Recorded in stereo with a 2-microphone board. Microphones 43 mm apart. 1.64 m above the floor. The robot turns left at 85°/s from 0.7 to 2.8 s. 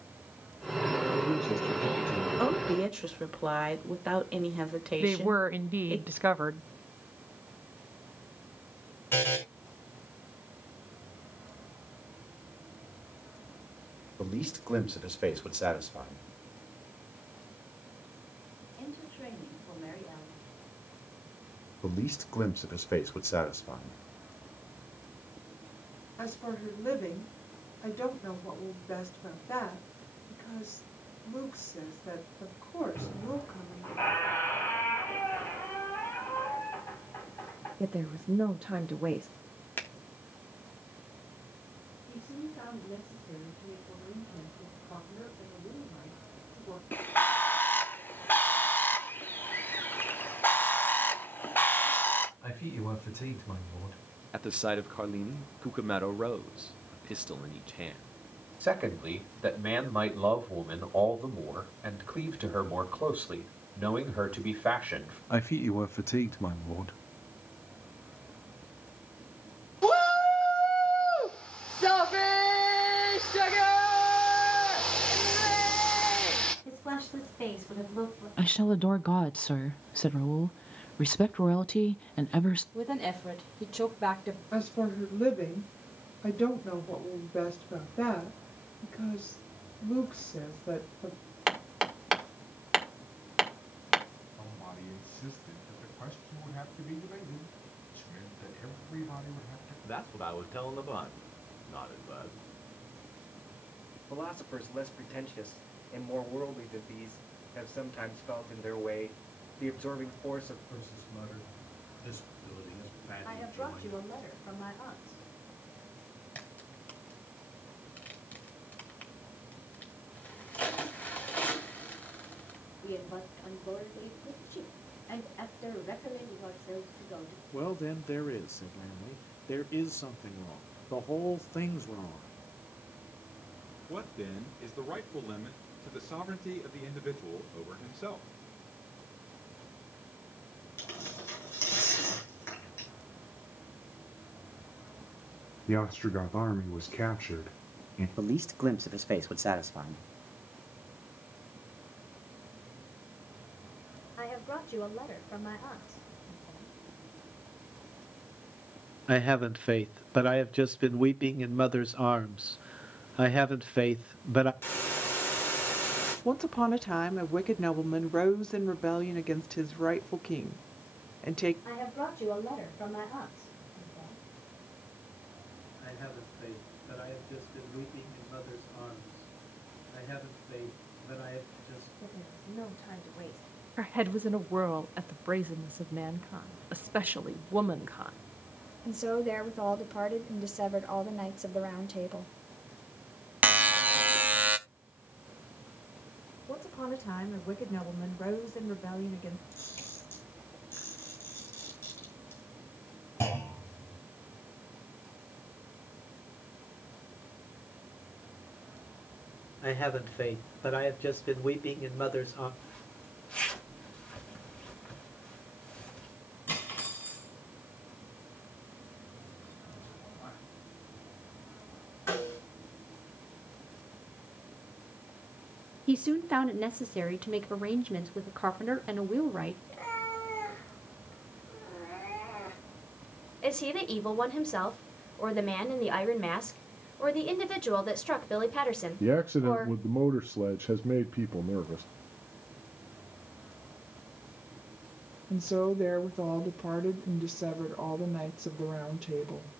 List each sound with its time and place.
1.1 s a man speaking: 140° right, 4.5 m; by 2.3 s 115° left, 4.5 m
2.4 s a woman speaking: 20° left, 1.9 m; by 6.0 s 15° right, 1.9 m
5.0 s a woman speaking: 50° right (ahead or behind), 0.6 m
9.1 s a buzzer: 55° left (ahead or behind), 5 m
14.2 s a man speaking: 20° right (ahead or behind), 2.5 m
18.8 s a woman speaking: 55° left (ahead or behind), 4.5 m
21.8 s a man speaking: 80° left, 1.2 m
26.2 s a woman speaking: 85° left, 4.5 m
33.0 s a squeak: 70° left (ahead or behind), 7 m
37.8 s a woman speaking: 20° right (ahead or behind), 0.9 m
39.8 s a finger snap: 50° left (ahead or behind), 1.7 m
42.1 s a woman speaking: 75° left (ahead or behind), 7.5 m
46.9 s a bird: 50° left (ahead or behind), 0.5 m
52.4 s a man speaking: 65° left (ahead or behind), 6.5 m
54.3 s a man speaking: 25° right (ahead or behind), 0.7 m
58.6 s a man speaking: 40° right (ahead or behind), 2.5 m
65.3 s a man speaking: 80° left, 0.7 m
69.8 s a shout: 25° left (ahead or behind), 1.5 m
76.7 s a woman speaking: 50° left (ahead or behind), 4.5 m
78.4 s a woman speaking: 30° left (ahead or behind), 0.5 m
82.7 s a woman speaking: 5° left (ahead or behind), 2.0 m
84.5 s a woman speaking: 40° left (ahead or behind), 2.5 m
91.5 s hammering: 5° right (ahead or behind), 1.8 m
94.4 s a man speaking: 40° left (ahead or behind), 3.5 m
99.8 s a man speaking: 50° left (ahead or behind), 1.7 m
104.1 s a man speaking: 30° left (ahead or behind), 3 m
110.7 s a man speaking: 85° left, 6.5 m
113.2 s a woman speaking: 85° left, 6 m
116.3 s a crack: 40° left (ahead or behind), 4 m
122.8 s a woman speaking: 85° left, 5 m
127.5 s a man speaking: 80° left, 1.0 m
133.9 s a man speaking: 5° right (ahead or behind), 1.7 m
140.8 s tearing paper: 85° left, 8 m
145.7 s a man speaking: 50° left (ahead or behind), 1.3 m
148.2 s a man speaking: 75° right (ahead or behind), 0.8 m
154.2 s a woman speaking: 85° left, 1.8 m
159.1 s a man speaking: 30° right (ahead or behind), 0.6 m
164.6 s a hiss: 60° left (ahead or behind), 3 m
166.2 s a woman speaking: 15° left (ahead or behind), 0.7 m
171.7 s a woman speaking: 90° left, 8 m
175.8 s a man speaking: 85° left, 9 m
182.0 s a woman speaking: 90° left, 3 m
183.8 s a woman speaking: 45° right (ahead or behind), 0.8 m
188.8 s a woman speaking: 15° right (ahead or behind), 2 m
193.4 s a buzzer: 35° right (ahead or behind), 0.6 m
196.5 s a woman speaking: 75° left (ahead or behind), 2.5 m
199.5 s a camera shutter: 70° left (ahead or behind), 5.5 m
203.2 s a clunk: 75° left (ahead or behind), 7.5 m
209.6 s a man speaking: 55° left (ahead or behind), 1.6 m
212.6 s a zipper: 30° left (ahead or behind), 2.5 m
216.5 s cutlery clinking: 50° left (ahead or behind), 4.5 m
222.1 s a snare drum: 75° left (ahead or behind), 6.5 m
225.9 s a woman speaking: 30° right (ahead or behind), 1.0 m
229.7 s a cat meowing: 60° left (ahead or behind), 4.5 m
233.4 s a woman speaking: 25° left (ahead or behind), 1.7 m
239.0 s a man speaking: 65° right (ahead or behind), 0.6 m
245.3 s a woman speaking: 10° right (ahead or behind), 1.5 m